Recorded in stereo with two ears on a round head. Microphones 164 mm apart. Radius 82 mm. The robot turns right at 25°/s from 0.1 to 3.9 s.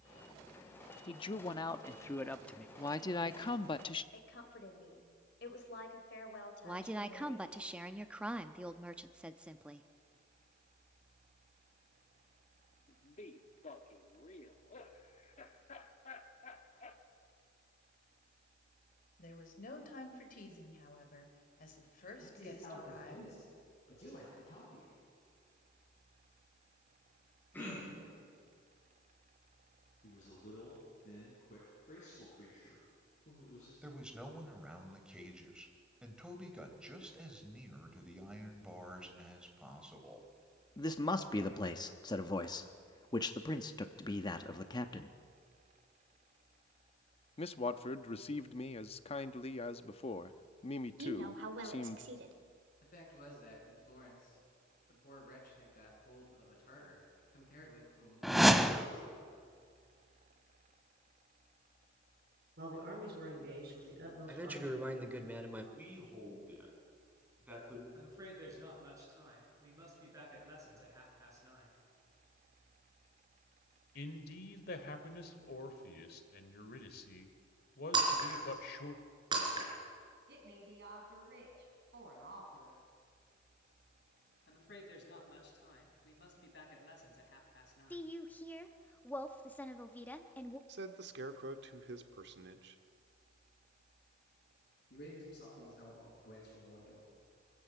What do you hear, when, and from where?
1.1 s a man speaking: 135° left, 0.7 m; by 2.7 s 175° left, 0.7 m
2.8 s a woman speaking: 20° left (ahead or behind), 0.6 m; by 4.0 s 25° left (ahead or behind), 0.6 m
4.1 s a woman speaking: 60° left (ahead or behind), 3.5 m
6.6 s a woman speaking: 5° right (ahead or behind), 0.6 m
12.9 s a man speaking: 40° left (ahead or behind), 1.6 m
19.2 s a woman speaking: 50° left (ahead or behind), 3 m
22.2 s a man speaking: 40° left (ahead or behind), 6.5 m
27.5 s throat clearing: 10° left (ahead or behind), 9 m
30.0 s a man speaking: 45° left (ahead or behind), 7 m
33.8 s a man speaking: 5° right (ahead or behind), 3 m
40.8 s a man speaking: 25° left (ahead or behind), 0.7 m
47.4 s a man speaking: 35° left (ahead or behind), 0.7 m
51.0 s a woman speaking: 70° right (ahead or behind), 2 m
52.8 s a man speaking: 50° left (ahead or behind), 7.5 m
58.2 s a whoosh: centre (ahead or behind), 0.8 m
62.6 s a man speaking: 60° right (ahead or behind), 8 m
64.3 s a man speaking: 10° right (ahead or behind), 2 m
65.7 s a man speaking: 10° right (ahead or behind), 6 m
67.9 s a man speaking: 20° right (ahead or behind), 8.5 m
74.0 s a man speaking: 55° left (ahead or behind), 2 m
77.9 s breaking glass: 25° right (ahead or behind), 4.5 m
80.3 s a woman speaking: 65° right (ahead or behind), 4.5 m
84.5 s a man speaking: 65° left (ahead or behind), 5.5 m
87.9 s a woman speaking: 10° left (ahead or behind), 1.1 m
90.7 s a man speaking: 65° right (ahead or behind), 1.4 m
94.9 s a man speaking: 55° left (ahead or behind), 7.5 m